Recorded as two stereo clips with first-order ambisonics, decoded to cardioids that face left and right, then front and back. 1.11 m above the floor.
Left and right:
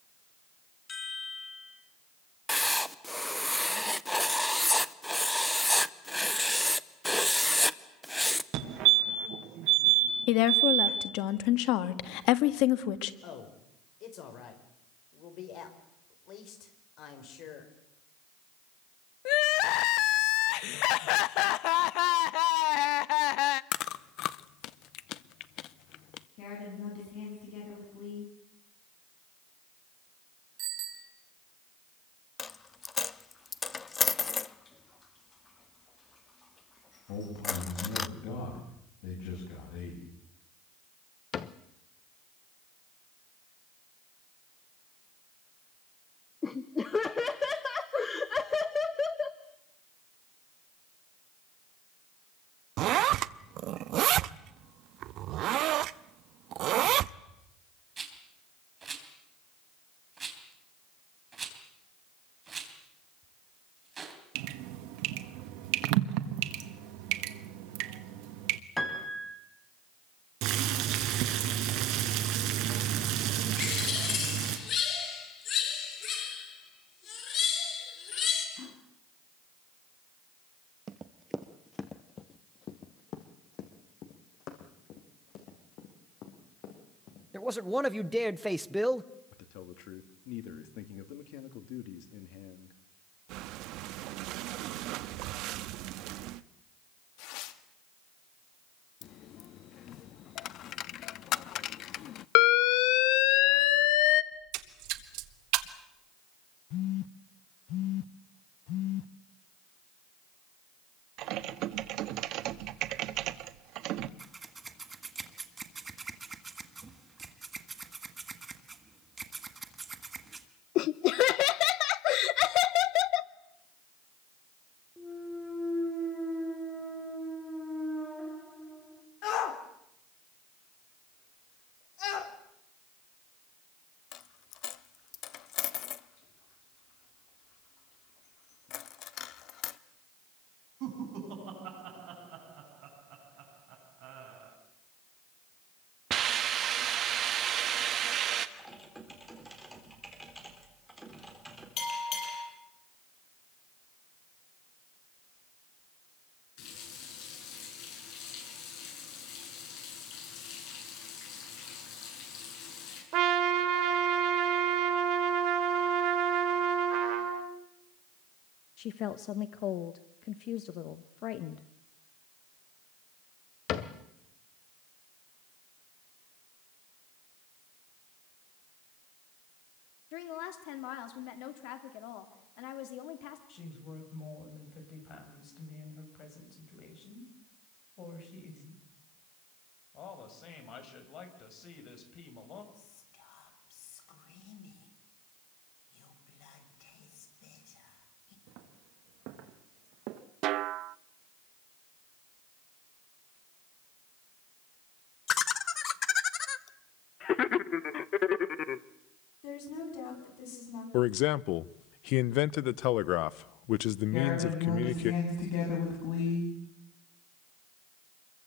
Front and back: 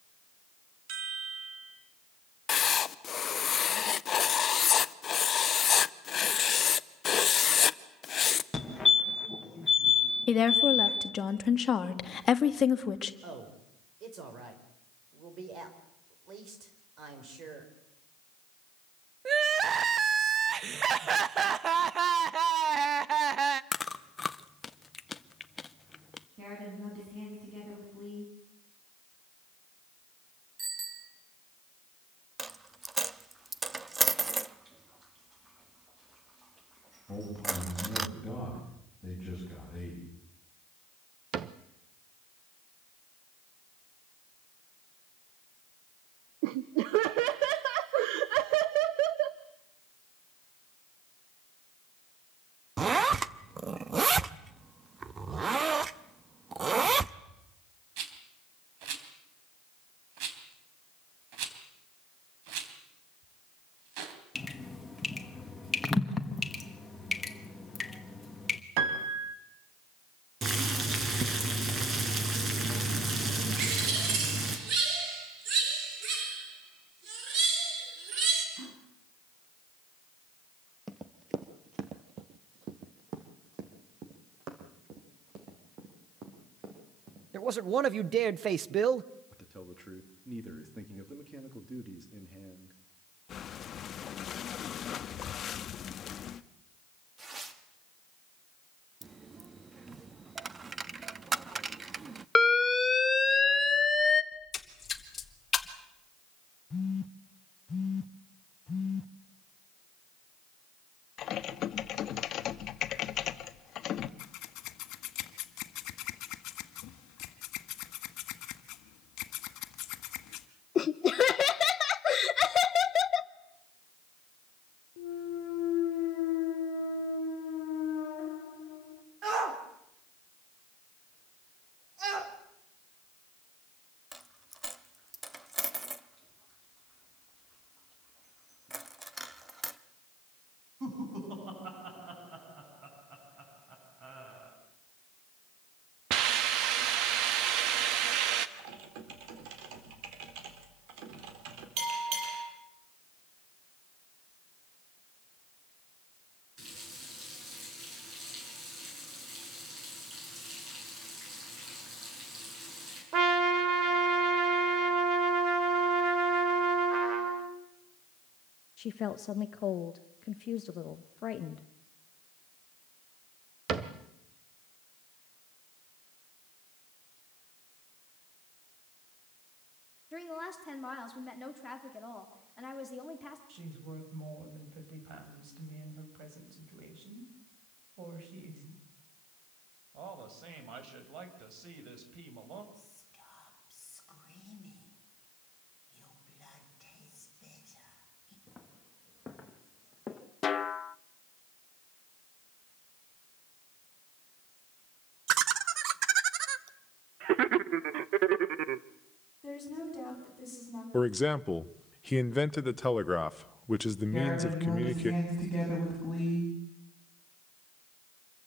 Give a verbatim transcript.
He therefore left to John Trenchard everything of which... Oh, it's all right. We'll be out. At least, I'm sure. Sheridan rubbed his hands together with glee. Old times never died. They just got eighty. There wasn't one of you dared face Bill. But to tell the truth, neither is thinking of the mechanical duties in hand. She felt suddenly cold, confused a little, frightened. During the last ten miles, we met no traffic at all, and I was the only passenger. She's worth more than fifty pounds to me in her present situation. Or she isn't. All the same, I should like to see this P. Malone. Stop screaming. Your blood tastes better. There's no doubt that this is not... For example, he invented the telegraph, which is the means of communicating... together with glee.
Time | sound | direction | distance
0.9 | a chime | 160° left | 4 m
2.5 | writing | 5° left | 0.6 m
8.5 | a fire alarm | 85° right | 2 m
10.3 | a woman speaking | 65° left | 1.5 m
13.2 | a man speaking | 130° left | 5 m
19.2 | crying | 115° left | 0.6 m
23.7 | chewing | 75° left | 0.7 m
26.4 | a woman speaking | 120° left | 9.5 m
30.6 | a bicycle bell | 125° right | 5 m
32.4 | a dropped coin | 125° left | 0.6 m
37.1 | a man speaking | 90° left | 9 m
41.3 | a cupboard door | 140° left | 1.1 m
46.4 | laughter | 165° left | 0.7 m
52.8 | a zipper | 115° right | 0.6 m
58.0 | a rattle | 165° right | 3.5 m
64.3 | dripping | 85° right | 1.5 m
68.8 | a piano | 175° left | 3.5 m
70.4 | boiling | 115° right | 3 m
73.6 | a bird | 140° left | 4 m
78.6 | a gasp | 135° left | 4 m
80.9 | running footsteps | 110° right | 1.2 m
87.3 | a man speaking | straight behind | 0.6 m
89.3 | a man speaking | 100° left | 2.5 m
93.3 | breathing | 60° right | 0.9 m
97.2 | tearing paper | 105° left | 1.7 m
99.0 | a dropped coin | 115° left | 0.6 m
102.3 | an alarm | 80° left | 1.0 m
104.3 | a splash | 70° right | 1.4 m
106.7 | a phone buzzing | 70° left | 0.9 m
111.2 | typing on a keyboard | 55° right | 1.1 m
114.2 | scissors | 15° right | 1.7 m
120.8 | laughter | 60° left | 0.7 m
125.0 | a clunk | 5° left | 1.8 m
129.2 | a shout | 125° left | 4 m
134.1 | a dropped coin | 100° left | 0.8 m
140.8 | laughter | 125° right | 8.5 m
146.1 | a hiss | 145° right | 1.3 m
148.6 | typing on a keyboard | straight behind | 3.5 m
151.8 | a bell | 140° left | 8 m
156.6 | a running tap | 115° left | 10 m
163.1 | a trumpet | 130° right | 3.5 m
168.8 | a woman speaking | 50° left | 1.0 m
173.7 | a cupboard door | 130° left | 1.8 m
180.1 | a woman speaking | 85° left | 2.5 m
183.5 | a woman speaking | 145° left | 6.5 m
189.9 | a man speaking | 140° left | 5 m
192.7 | whispering | 90° left | 6 m
198.5 | footsteps | 85° right | 3.5 m
200.4 | a snare drum | 65° right | 0.6 m
205.3 | laughter | 145° left | 1.0 m
209.4 | a woman speaking | 80° left | 9.5 m
210.9 | a man speaking | 85° left | 0.5 m
214.1 | a woman speaking | 85° left | 7.5 m